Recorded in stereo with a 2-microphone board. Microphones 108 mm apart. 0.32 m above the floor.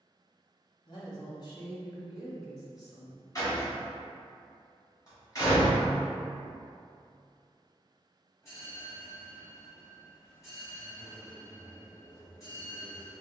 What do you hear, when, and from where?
0.9 s a woman speaking: 45° left (ahead or behind), 1.4 m; by 3.2 s 30° left (ahead or behind), 2 m
3.4 s a door slam: 35° left (ahead or behind), 1.6 m
8.4 s a bell: 30° left (ahead or behind), 1.7 m